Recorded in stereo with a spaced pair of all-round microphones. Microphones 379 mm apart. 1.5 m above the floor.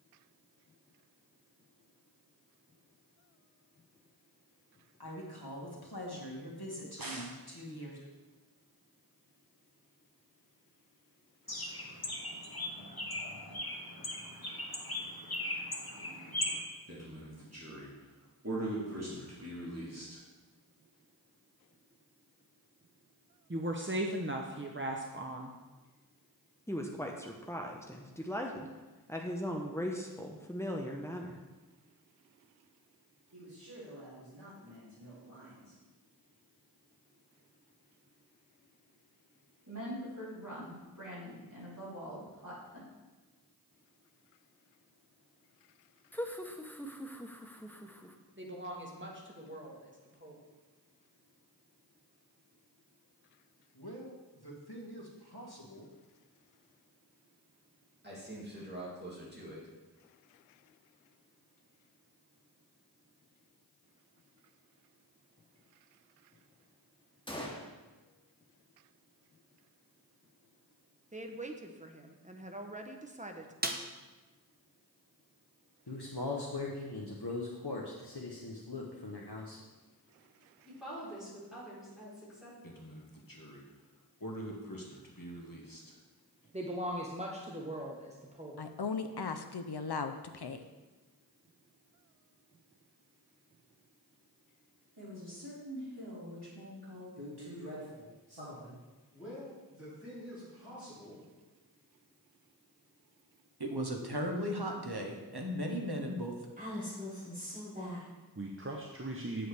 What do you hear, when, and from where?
5.0 s a woman speaking: 70° left (ahead or behind), 1.9 m
7.0 s a crack: 60° right (ahead or behind), 1.0 m
11.5 s a bird: 70° left (ahead or behind), 1.1 m
16.9 s a man speaking: 40° right (ahead or behind), 2 m
23.5 s a woman speaking: 30° right (ahead or behind), 0.6 m
26.7 s a woman speaking: 5° left (ahead or behind), 0.6 m
33.3 s a man speaking: 75° right (ahead or behind), 3.5 m
39.7 s a woman speaking: 50° right (ahead or behind), 3.5 m
46.1 s laughter: 5° left (ahead or behind), 0.8 m
48.4 s a woman speaking: 30° right (ahead or behind), 1.5 m
53.7 s a man speaking: 75° left (ahead or behind), 1.7 m
58.0 s a man speaking: 25° right (ahead or behind), 2.5 m
67.3 s a gunshot: 15° left (ahead or behind), 1.1 m
71.1 s a woman speaking: 20° right (ahead or behind), 0.6 m
73.6 s a snare drum: 25° right (ahead or behind), 0.6 m
75.9 s a man speaking: 85° left, 0.9 m
80.7 s a woman speaking: centre (ahead or behind), 3.5 m
82.6 s a man speaking: 60° left (ahead or behind), 1.5 m
86.5 s a woman speaking: 15° right (ahead or behind), 0.8 m
88.6 s a woman speaking: 80° left, 0.5 m
95.0 s a woman speaking: 85° right, 4 m
97.2 s a man speaking: 80° right, 2.5 m
99.1 s a man speaking: centre (ahead or behind), 3.5 m
103.6 s a woman speaking: 80° right, 1.1 m
106.6 s a woman speaking: 20° right (ahead or behind), 4 m
108.3 s a man speaking: 35° right (ahead or behind), 0.6 m